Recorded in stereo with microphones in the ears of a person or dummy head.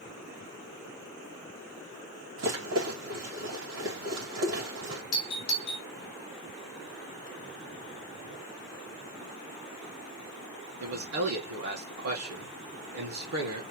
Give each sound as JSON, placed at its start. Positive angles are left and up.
{"t": 2.4, "sound": "a rattle", "side_deg": -75, "distance_m": 2.5}
{"t": 5.1, "sound": "a doorbell", "side_deg": 50, "distance_m": 1.0}
{"t": 10.8, "sound": "a man speaking", "side_deg": -60, "distance_m": 2.5}